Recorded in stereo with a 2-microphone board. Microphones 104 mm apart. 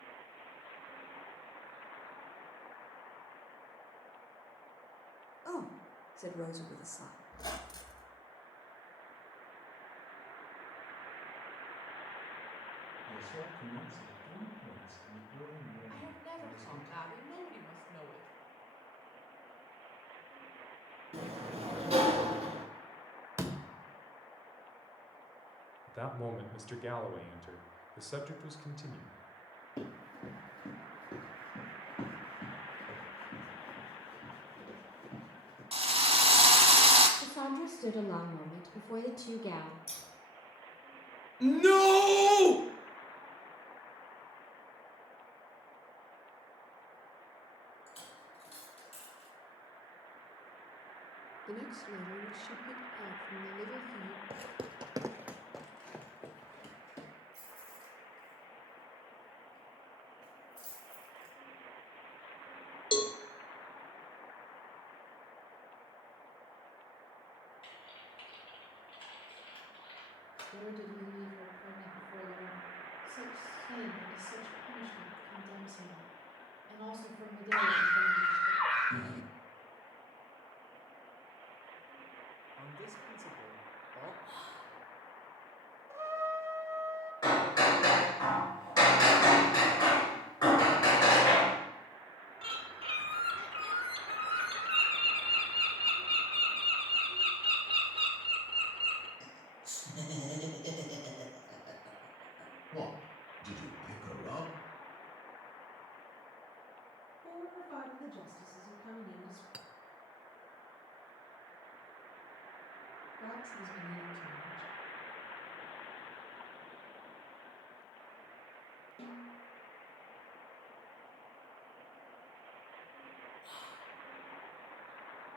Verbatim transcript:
Oh, said Rosa with a sigh. I have never told Daddy. Nobody must know it. At that moment, Mister Galloway entered. The subject was continued. Cassandra stood a long moment before the two gals. No! The next letter which she picked out from the little heap. Where did he leave her pregnant before long? Such sin and such punishment condemns him, and also from the day of his vengeance. On this principle, all... What? Did you pick her up? Four or five of the justices are coming in to... Wax has been eating too much.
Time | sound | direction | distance
5.5 | a woman speaking | 25° left (ahead or behind) | 0.9 m
7.3 | a squeak | 40° left (ahead or behind) | 0.7 m
13.1 | a man speaking | 70° left (ahead or behind) | 3.5 m
15.9 | a woman speaking | 10° left (ahead or behind) | 1.6 m
21.1 | a sliding door | 75° right (ahead or behind) | 1.1 m
23.4 | a door slam | 25° right (ahead or behind) | 0.8 m
25.9 | a man speaking | centre (ahead or behind) | 1.1 m
29.8 | running footsteps | 30° left (ahead or behind) | 2 m
35.7 | a drill | 70° right (ahead or behind) | 0.9 m
37.2 | a woman speaking | 35° left (ahead or behind) | 1.0 m
39.9 | scissors | 80° left | 4 m
41.4 | a shout | centre (ahead or behind) | 1.0 m
47.9 | a dropped coin | 65° left (ahead or behind) | 4 m
51.5 | a woman speaking | centre (ahead or behind) | 0.8 m
54.3 | footsteps | 65° right (ahead or behind) | 0.8 m
57.3 | keys jangling | 40° left (ahead or behind) | 3 m
62.9 | a cowbell | 50° left (ahead or behind) | 0.8 m
67.6 | typing on a keyboard | 50° left (ahead or behind) | 3 m
70.5 | a woman speaking | 55° right (ahead or behind) | 2.0 m
77.5 | a scream | centre (ahead or behind) | 1.0 m
82.6 | a man speaking | 30° right (ahead or behind) | 1.0 m
84.2 | whispering | 65° left (ahead or behind) | 3.5 m
85.9 | a trumpet | 25° right (ahead or behind) | 0.9 m
87.2 | hammering | 40° left (ahead or behind) | 3.5 m
92.4 | a bird | 65° right (ahead or behind) | 1.7 m
99.2 | laughter | 45° left (ahead or behind) | 4.5 m
102.7 | a man speaking | 35° left (ahead or behind) | 2 m
107.2 | a woman speaking | 45° left (ahead or behind) | 5.5 m
109.5 | a clink | 15° right (ahead or behind) | 0.6 m
113.2 | a woman speaking | 50° left (ahead or behind) | 2.5 m
119.0 | a snare drum | 65° left (ahead or behind) | 1.4 m
123.4 | whispering | 45° left (ahead or behind) | 1.4 m